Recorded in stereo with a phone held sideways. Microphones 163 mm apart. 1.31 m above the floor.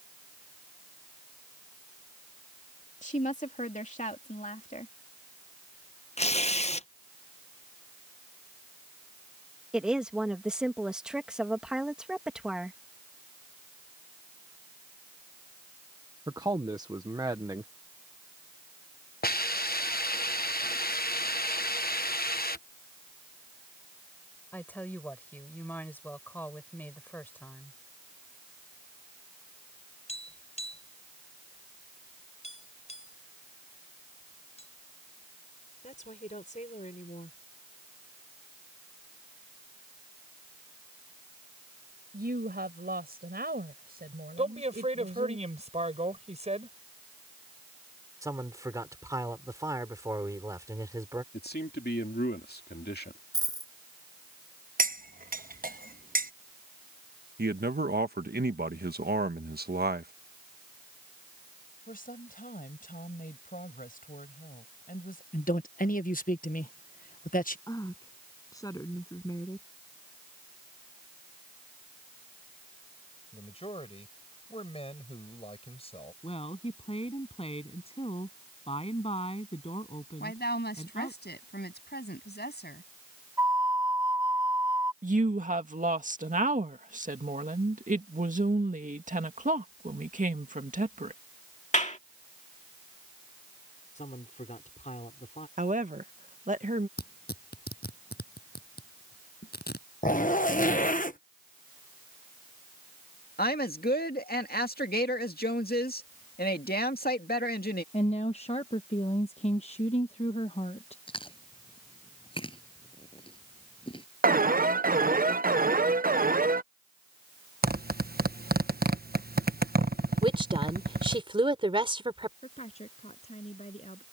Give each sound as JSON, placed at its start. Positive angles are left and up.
{"t": 3.0, "sound": "a woman speaking", "side_deg": 50}
{"t": 6.2, "sound": "tearing paper", "side_deg": 40}
{"t": 9.7, "sound": "a woman speaking", "side_deg": -5}
{"t": 16.3, "sound": "a man speaking", "side_deg": -25}
{"t": 19.2, "sound": "a hiss", "side_deg": 70}
{"t": 24.5, "sound": "a woman speaking", "side_deg": 10}
{"t": 30.1, "sound": "tapping", "side_deg": 40}
{"t": 35.8, "sound": "a woman speaking", "side_deg": 50}
{"t": 42.1, "sound": "a woman speaking", "side_deg": -70}
{"t": 44.4, "sound": "a man speaking", "side_deg": -40}
{"t": 48.2, "sound": "a man speaking", "side_deg": -20}
{"t": 51.3, "sound": "a man speaking", "side_deg": 80}
{"t": 53.3, "sound": "a dropped coin", "side_deg": -25}
{"t": 54.8, "sound": "cutlery clinking", "side_deg": -60}
{"t": 57.4, "sound": "a man speaking", "side_deg": -75}
{"t": 61.9, "sound": "a woman speaking", "side_deg": 60}
{"t": 65.3, "sound": "a man speaking", "side_deg": 60}
{"t": 67.7, "sound": "a woman speaking", "side_deg": 20}
{"t": 73.3, "sound": "a man speaking", "side_deg": 40}
{"t": 76.2, "sound": "a woman speaking", "side_deg": 35}
{"t": 80.2, "sound": "a woman speaking", "side_deg": 90}
{"t": 83.4, "sound": "a flute", "side_deg": -15}
{"t": 85.0, "sound": "a woman speaking", "side_deg": -50}
{"t": 91.7, "sound": "a clap", "side_deg": 45}
{"t": 94.0, "sound": "a man speaking", "side_deg": 50}
{"t": 95.6, "sound": "a woman speaking", "side_deg": -50}
{"t": 97.0, "sound": "tearing paper", "side_deg": 75}
{"t": 100.0, "sound": "a zipper", "side_deg": 55}
{"t": 103.4, "sound": "a woman speaking", "side_deg": 70}
{"t": 107.9, "sound": "a woman speaking", "side_deg": 40}
{"t": 111.1, "sound": "chewing", "side_deg": 30}
{"t": 114.2, "sound": "an alarm", "side_deg": -60}
{"t": 117.6, "sound": "a zipper", "side_deg": -70}
{"t": 120.2, "sound": "a woman speaking", "side_deg": -30}
{"t": 122.4, "sound": "a woman speaking", "side_deg": 40}